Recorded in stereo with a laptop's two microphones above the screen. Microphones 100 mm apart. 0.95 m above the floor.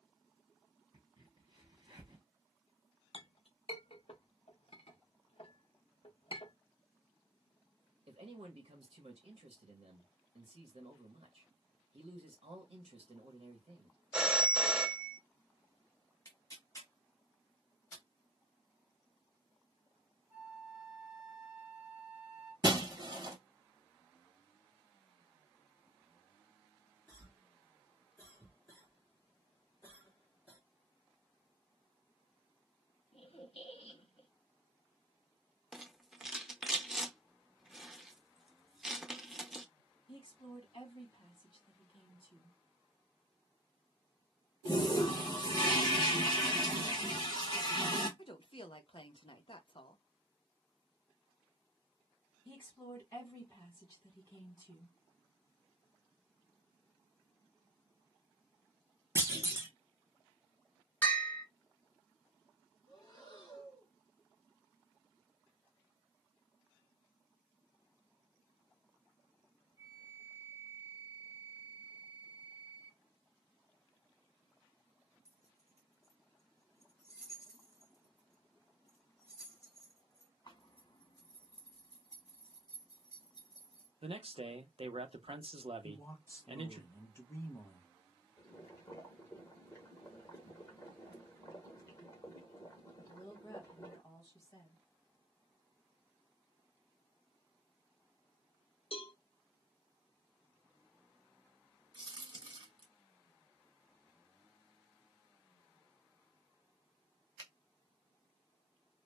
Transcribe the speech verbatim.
If anyone becomes too much interested in them and sees them overmuch, he loses all interest in ordinary things. He explored every passage that he came to. I don't feel like playing tonight, that's all. He explored every passage that he came to. The next day, they were at the prince's levee, and inter- and dream on. The little Grub heard all she said.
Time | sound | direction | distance
0.9 | a crack | 50° right (ahead or behind) | 1.2 m
3.1 | a clink | 65° left (ahead or behind) | 0.6 m
8.1 | a man speaking | 70° right (ahead or behind) | 0.8 m
14.1 | a phone ringing | 10° right (ahead or behind) | 0.5 m
16.2 | tearing paper | 30° left (ahead or behind) | 0.5 m
20.3 | a flute | 20° right (ahead or behind) | 1.3 m
22.6 | breaking glass | 40° right (ahead or behind) | 1.3 m
27.1 | a cough | 20° left (ahead or behind) | 0.9 m
33.1 | a squeak | 65° left (ahead or behind) | 0.8 m
35.7 | a rattle | 5° right (ahead or behind) | 0.6 m
40.1 | a woman speaking | 55° left (ahead or behind) | 1.1 m
44.6 | a toilet flushing | 40° left (ahead or behind) | 0.8 m
48.2 | a woman speaking | 55° left (ahead or behind) | 0.5 m
52.5 | a woman speaking | 30° left (ahead or behind) | 1.2 m
59.1 | a clunk | 25° right (ahead or behind) | 0.8 m
61.0 | a bell | 15° left (ahead or behind) | 0.8 m
62.9 | breathing | 40° left (ahead or behind) | 1.2 m
69.8 | a flute | 30° right (ahead or behind) | 1.3 m
75.2 | keys jangling | 30° left (ahead or behind) | 0.6 m
80.5 | a zipper | 45° left (ahead or behind) | 1.1 m
84.0 | a man speaking | 65° right (ahead or behind) | 0.5 m
85.8 | a man speaking | 25° left (ahead or behind) | 0.6 m
88.4 | boiling | 30° left (ahead or behind) | 0.9 m
93.0 | a woman speaking | 35° left (ahead or behind) | 1.3 m
98.9 | a cowbell | 65° left (ahead or behind) | 0.6 m
101.9 | a crack | 45° right (ahead or behind) | 1.0 m
107.4 | a finger snap | 35° left (ahead or behind) | 0.6 m